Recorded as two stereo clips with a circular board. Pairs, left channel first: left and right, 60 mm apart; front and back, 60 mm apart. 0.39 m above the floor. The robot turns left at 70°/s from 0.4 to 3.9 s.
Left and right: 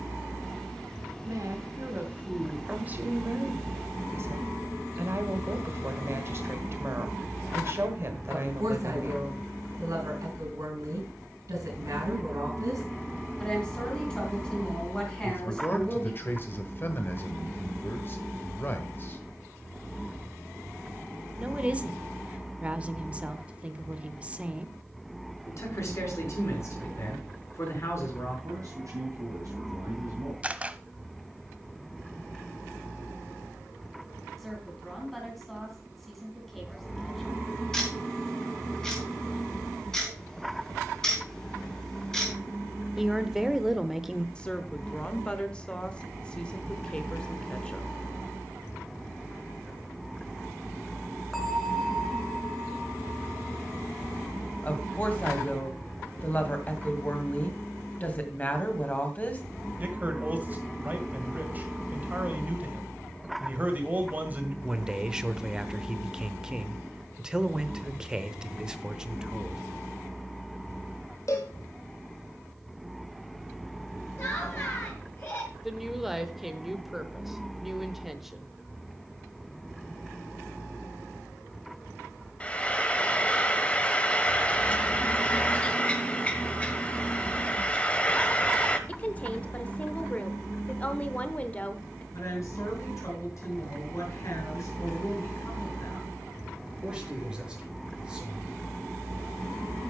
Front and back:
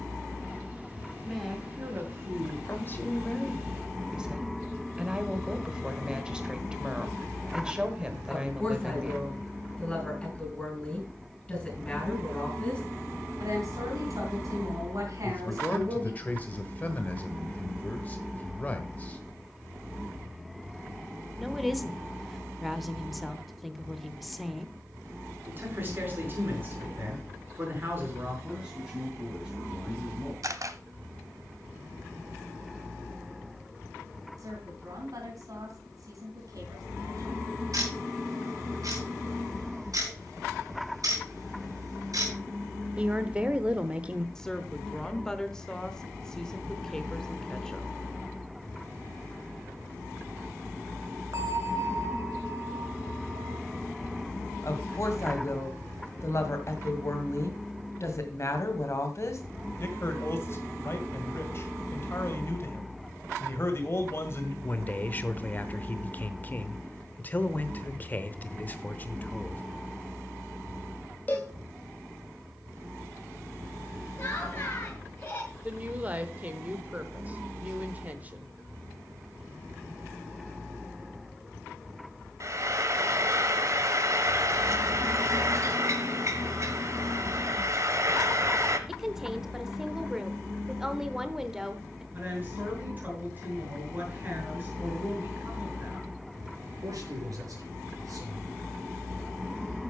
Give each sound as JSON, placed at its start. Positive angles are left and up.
{"t": 1.2, "sound": "a woman speaking", "azimuth_deg": -80, "distance_m": 2.5}
{"t": 2.7, "sound": "a woman speaking", "azimuth_deg": -25, "distance_m": 1.3}
{"t": 8.3, "sound": "a woman speaking", "azimuth_deg": -75, "distance_m": 4.5}
{"t": 13.4, "sound": "a woman speaking", "azimuth_deg": 165, "distance_m": 4.0}
{"t": 15.2, "sound": "a man speaking", "azimuth_deg": 55, "distance_m": 1.5}
{"t": 21.4, "sound": "a woman speaking", "azimuth_deg": -90, "distance_m": 0.8}
{"t": 25.5, "sound": "a man speaking", "azimuth_deg": 125, "distance_m": 5.5}
{"t": 28.4, "sound": "a man speaking", "azimuth_deg": -105, "distance_m": 3.0}
{"t": 30.4, "sound": "a camera shutter", "azimuth_deg": -155, "distance_m": 0.7}
{"t": 34.4, "sound": "a woman speaking", "azimuth_deg": 180, "distance_m": 3.5}
{"t": 37.7, "sound": "ticking", "azimuth_deg": 170, "distance_m": 4.0}
{"t": 43.0, "sound": "a woman speaking", "azimuth_deg": -165, "distance_m": 0.8}
{"t": 44.4, "sound": "a woman speaking", "azimuth_deg": 60, "distance_m": 0.8}
{"t": 51.3, "sound": "a bell", "azimuth_deg": 180, "distance_m": 1.6}
{"t": 54.6, "sound": "a woman speaking", "azimuth_deg": 30, "distance_m": 1.9}
{"t": 59.8, "sound": "a man speaking", "azimuth_deg": -35, "distance_m": 1.9}
{"t": 64.6, "sound": "a man speaking", "azimuth_deg": -25, "distance_m": 0.9}
{"t": 71.3, "sound": "a cowbell", "azimuth_deg": 60, "distance_m": 1.9}
{"t": 74.2, "sound": "laughter", "azimuth_deg": 55, "distance_m": 1.8}
{"t": 75.5, "sound": "a woman speaking", "azimuth_deg": -170, "distance_m": 1.0}
{"t": 82.4, "sound": "frying", "azimuth_deg": 160, "distance_m": 1.1}
{"t": 88.9, "sound": "a woman speaking", "azimuth_deg": 110, "distance_m": 0.8}
{"t": 92.1, "sound": "a woman speaking", "azimuth_deg": 120, "distance_m": 6.0}
{"t": 96.8, "sound": "a man speaking", "azimuth_deg": -165, "distance_m": 5.0}